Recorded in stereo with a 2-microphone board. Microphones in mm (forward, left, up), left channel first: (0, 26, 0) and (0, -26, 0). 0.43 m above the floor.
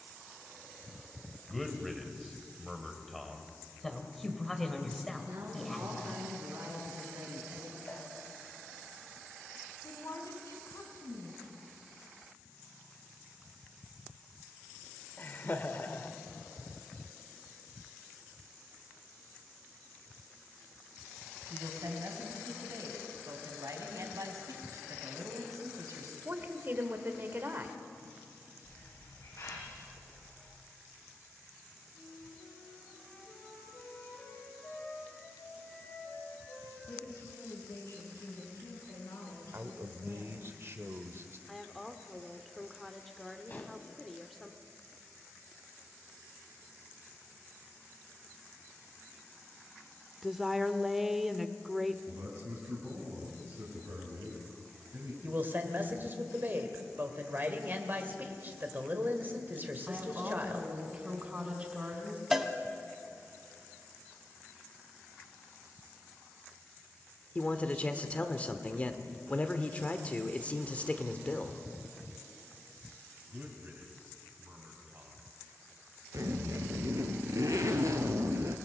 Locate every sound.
1.5 s a man speaking: centre (ahead or behind), 2 m
3.8 s a woman speaking: 5° left (ahead or behind), 2 m
5.2 s a woman speaking: 75° right (ahead or behind), 5.5 m
7.9 s dripping: 40° left (ahead or behind), 8.5 m
9.8 s a woman speaking: 70° left (ahead or behind), 3.5 m
15.2 s laughter: 35° left (ahead or behind), 1.3 m
21.5 s a man speaking: 70° right (ahead or behind), 3 m
26.2 s a woman speaking: 40° right (ahead or behind), 1.7 m
28.6 s a hiss: 90° left, 6.5 m
31.9 s a flute: 35° left (ahead or behind), 7.5 m
36.9 s a woman speaking: 75° left (ahead or behind), 5 m
39.5 s a man speaking: 50° right (ahead or behind), 1.2 m
41.5 s a woman speaking: centre (ahead or behind), 1.2 m
43.5 s dishes clattering: 35° left (ahead or behind), 1.8 m
50.2 s a woman speaking: 5° right (ahead or behind), 0.8 m
52.1 s a man speaking: 65° right (ahead or behind), 4 m
55.2 s a man speaking: 40° right (ahead or behind), 1.9 m
59.9 s a woman speaking: 20° right (ahead or behind), 3.5 m
62.3 s a cowbell: 10° right (ahead or behind), 1.3 m
67.3 s a man speaking: 25° left (ahead or behind), 1.3 m
73.3 s a man speaking: 40° right (ahead or behind), 2.5 m
76.1 s a zipper: 75° right (ahead or behind), 1.1 m